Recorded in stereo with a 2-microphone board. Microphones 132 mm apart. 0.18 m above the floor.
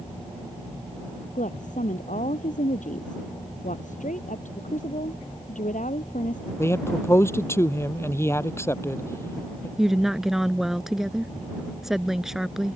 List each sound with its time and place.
1.4 s a woman speaking: 65° left (ahead or behind)
6.6 s a man speaking: 20° left (ahead or behind)
9.8 s a woman speaking: centre (ahead or behind)